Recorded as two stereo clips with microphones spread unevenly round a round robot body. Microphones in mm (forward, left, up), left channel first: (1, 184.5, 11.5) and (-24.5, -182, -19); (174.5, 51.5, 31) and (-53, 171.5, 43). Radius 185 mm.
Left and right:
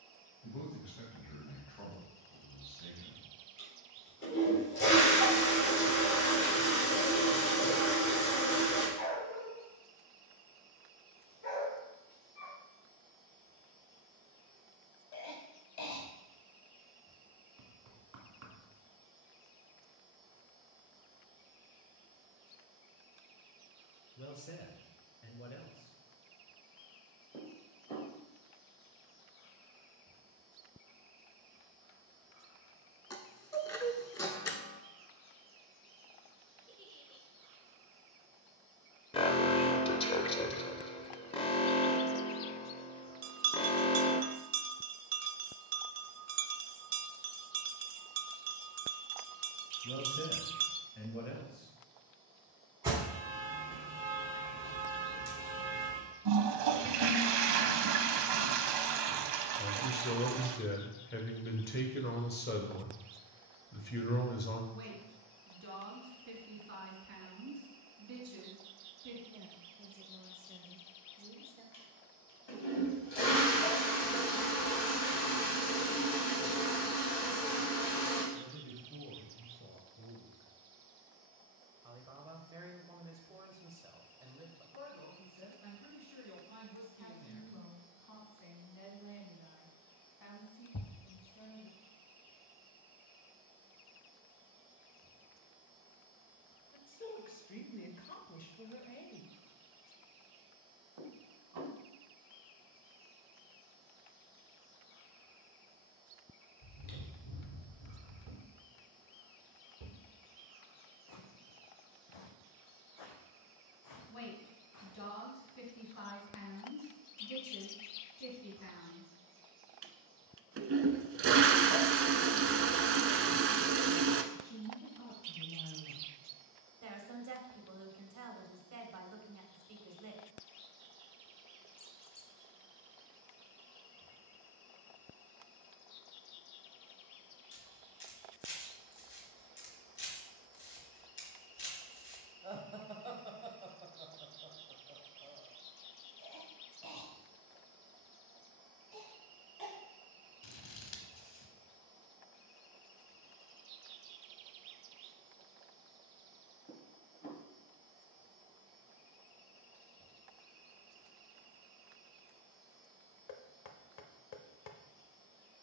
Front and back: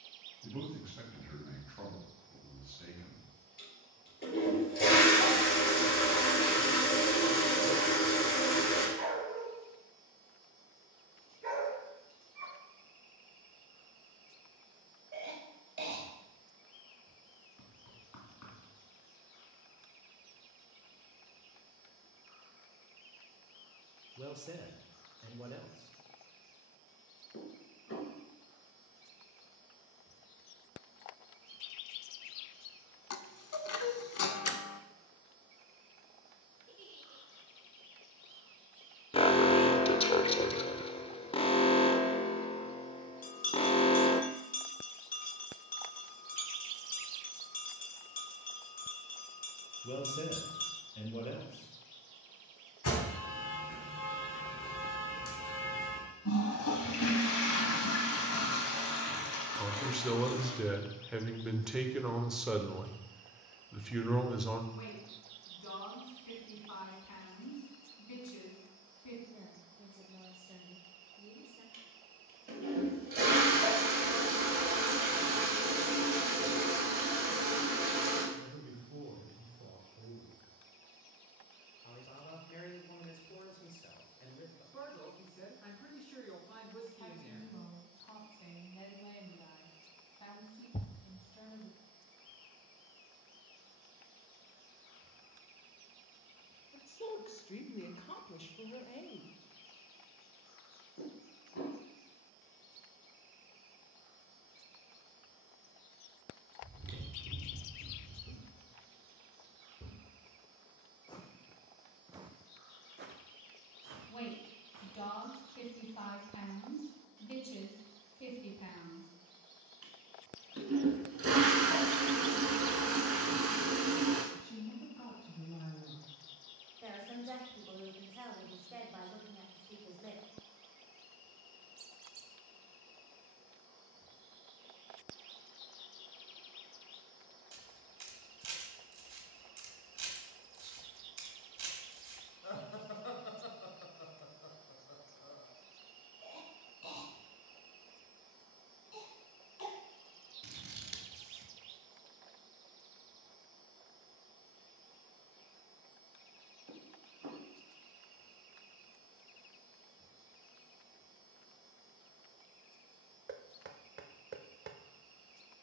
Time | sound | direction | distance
0.4 | a man speaking | 80° left | 3 m
3.6 | a toilet flushing | 25° left | 4.5 m
9.0 | a dog barking | 100° left | 3 m
15.1 | a cough | 110° left | 2.5 m
17.6 | knocking | 55° right | 2 m
24.2 | a man speaking | 90° left | 1.2 m
27.3 | dishes clattering | 5° left | 3.5 m
33.1 | a chime | 5° left | 0.7 m
34.5 | tapping | 75° left | 1.0 m
36.7 | a giggle | 155° left | 1.4 m
39.1 | an alarm | 15° left | 0.5 m
43.2 | a bell | 70° right | 0.6 m
49.8 | a man speaking | 25° left | 1.5 m
52.8 | an alarm | 15° right | 3 m
56.2 | a toilet flushing | 70° right | 0.8 m
59.6 | a man speaking | 60° left | 1.1 m
64.7 | a woman speaking | 35° right | 3 m
69.3 | a woman speaking | 145° right | 1.5 m
71.7 | a toilet flushing | 100° left | 3 m
78.3 | a man speaking | 145° left | 1.8 m
81.8 | a man speaking | 25° right | 1.3 m
84.7 | a man speaking | 60° left | 3.5 m
86.9 | a woman speaking | 40° left | 3.5 m
90.7 | a thud | 40° left | 0.6 m
96.7 | a woman speaking | 20° left | 1.0 m
101.0 | dishes clattering | 85° right | 1.8 m
106.6 | chewing | 100° left | 3 m
108.3 | a thud | 105° right | 1.4 m
111.1 | footsteps | 45° left | 1.2 m
114.1 | a woman speaking | 35° left | 3 m
119.8 | a toilet flushing | 155° right | 0.6 m
124.3 | a woman speaking | 45° left | 2 m
126.8 | a woman speaking | 125° right | 1.6 m
131.8 | a squeak | 165° left | 0.7 m
137.5 | a camera shutter | 145° left | 2 m
142.4 | laughter | 20° right | 1.5 m
146.2 | a cough | straight ahead | 3.5 m
150.4 | scissors | 100° left | 1.2 m
156.7 | dishes clattering | 155° left | 1.6 m
163.3 | knocking | 110° left | 0.8 m